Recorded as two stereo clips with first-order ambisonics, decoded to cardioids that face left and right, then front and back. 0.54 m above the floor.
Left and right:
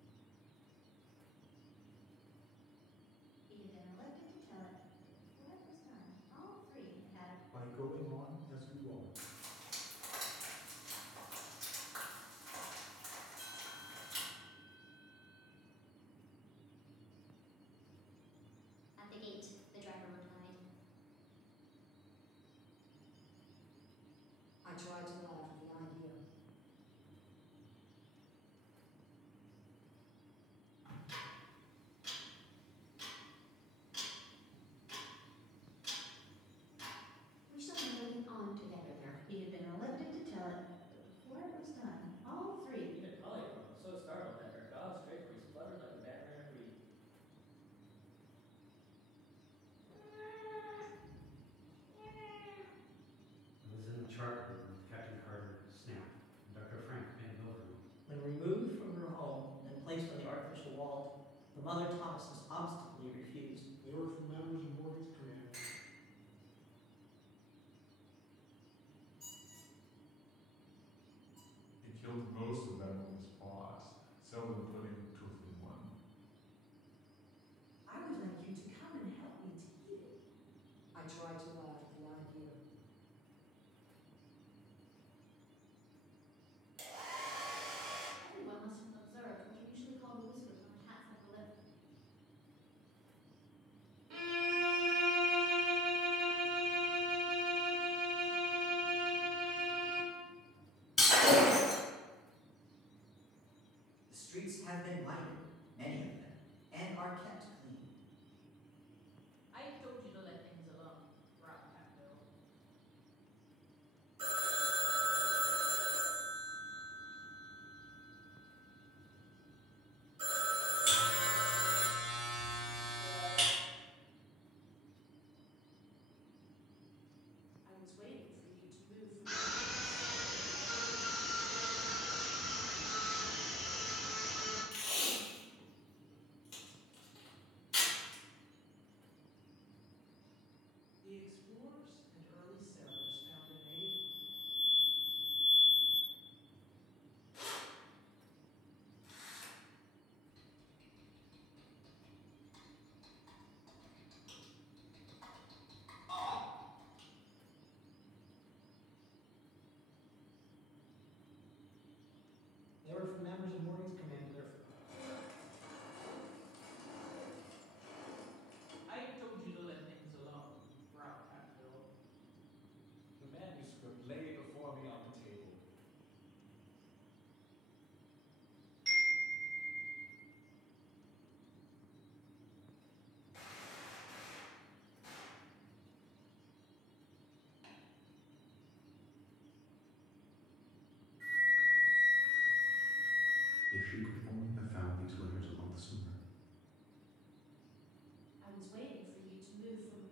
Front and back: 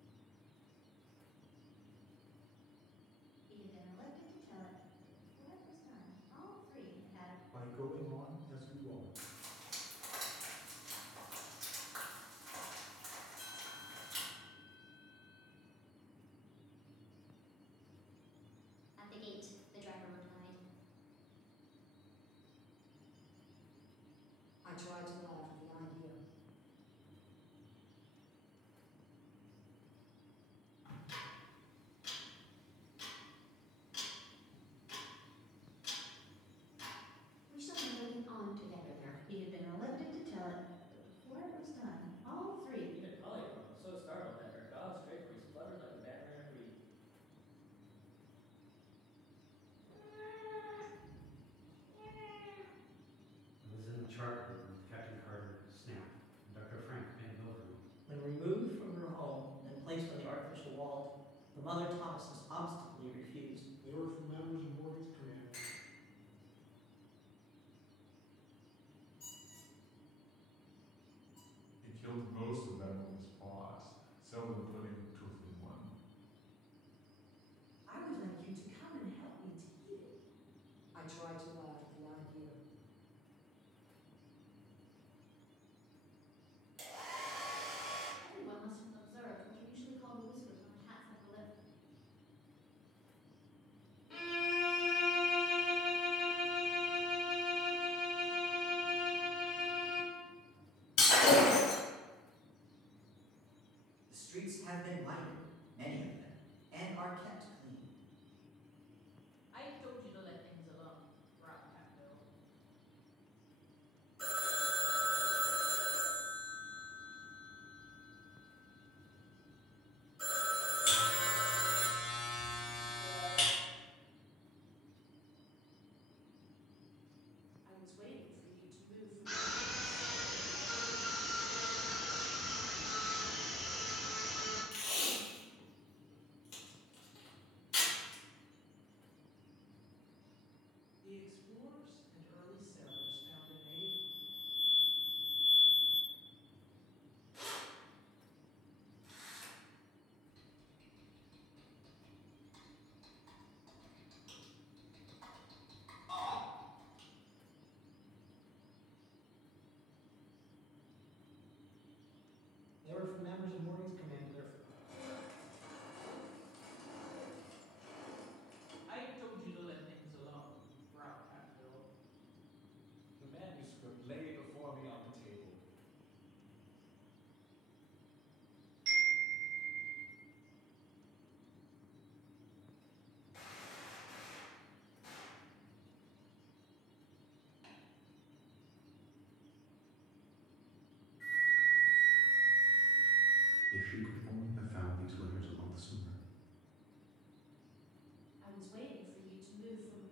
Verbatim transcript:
Ethan elected to tell it for the first time. All three had a... By going on as we walk. At the gate, the driver replied. I tried to laugh at the idea. We shall be moving on together there. He had been elected to tell it before it was done. All three. Even Polly was so startled that her dog's draperies fluttered like a background reed. I was in the chart room with Captain Carter, Snap, and Doctor Frank Van Wilderman. When removed from her home and placed on the artificial wall, the Mother Thomases obstinately refused. They were from members of Morgan's command. He killed most of them with his paws, seldom putting tooth in one. I would like you to come and help me to eat it. I tried to laugh at the idea. Everyone must have observed what are usually called the whiskers on the hat's upper lip. The streets have been lighted, many of them, and are kept clean. I told you to let things alone, Rob Capito. I was waiting for you to move from the explorers and early settlers found a native. They were from members of Morgan's command. Their I told you to let things alone, Rob Capito. The manuscript lay before me on the table. If she could only have found these letters a month sooner. I was waiting for you to move from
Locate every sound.
3.5 s a woman speaking: 45° left, 1.6 m
7.5 s a man speaking: 100° left, 0.6 m
9.2 s frying: 125° right, 1.3 m
13.4 s a bell: 20° right, 1.0 m
19.0 s a woman speaking: 55° left, 0.8 m
24.6 s a woman speaking: 20° right, 1.7 m
30.9 s ticking: 30° right, 1.4 m
37.5 s a woman speaking: 55° left, 1.4 m
39.3 s a woman speaking: 80° right, 1.2 m
42.9 s a man speaking: 35° right, 0.7 m
49.7 s a cat meowing: 175° left, 1.0 m
53.6 s a man speaking: 70° right, 1.5 m
58.1 s a man speaking: 125° left, 0.8 m
63.8 s a man speaking: 15° right, 1.0 m
65.5 s a clink: 15° right, 1.2 m
69.2 s a squeak: 10° right, 1.8 m
71.8 s a man speaking: 65° left, 0.9 m
77.9 s a woman speaking: 110° right, 1.8 m
80.9 s a woman speaking: 5° left, 1.1 m
86.8 s a hair dryer: 110° right, 1.1 m
88.2 s a woman speaking: 80° right, 1.3 m
94.1 s a violin: 70° right, 0.9 m
101.0 s breaking glass: 5° left, 1.8 m
104.1 s a man speaking: 155° right, 1.6 m
109.5 s a woman speaking: 5° left, 1.8 m
114.2 s a phone ringing: 90° right, 1.1 m
120.9 s a buzzer: 35° right, 1.3 m
127.7 s a woman speaking: 150° left, 0.6 m
129.2 s a scream: 10° left, 1.2 m
134.7 s tape being pulled: 30° left, 1.1 m
141.0 s a woman speaking: 165° right, 1.3 m
142.9 s an explosion: 125° right, 1.5 m
147.3 s keys jangling: 85° left, 0.6 m
150.3 s typing on a keyboard: 155° right, 1.9 m
156.1 s a shout: 55° left, 0.9 m
162.8 s a man speaking: 125° right, 1.6 m
164.6 s crushing: 60° left, 0.7 m
168.9 s a woman speaking: 115° right, 1.3 m
173.2 s a man speaking: 85° left, 0.8 m
178.8 s a chime: 170° right, 1.6 m
183.3 s a gunshot: 45° left, 1.3 m
187.6 s tapping: 105° right, 1.2 m
191.2 s a flute: 65° right, 1.2 m
193.7 s a man speaking: 125° right, 0.8 m
198.4 s a woman speaking: 140° right, 1.7 m